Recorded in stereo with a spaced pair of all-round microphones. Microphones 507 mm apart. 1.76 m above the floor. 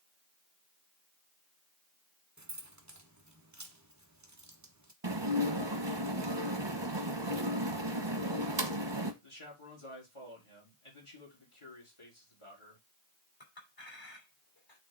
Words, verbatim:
The chaperone's eyes followed him, and then she looked at the curious faces about her.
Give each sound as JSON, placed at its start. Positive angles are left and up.
{"t": 2.4, "sound": "keys jangling", "side_deg": -35, "distance_m": 1.2}
{"t": 5.0, "sound": "dishes clattering", "side_deg": -55, "distance_m": 1.3}
{"t": 9.2, "sound": "a man speaking", "side_deg": 75, "distance_m": 4.0}
{"t": 13.4, "sound": "a clink", "side_deg": 60, "distance_m": 3.0}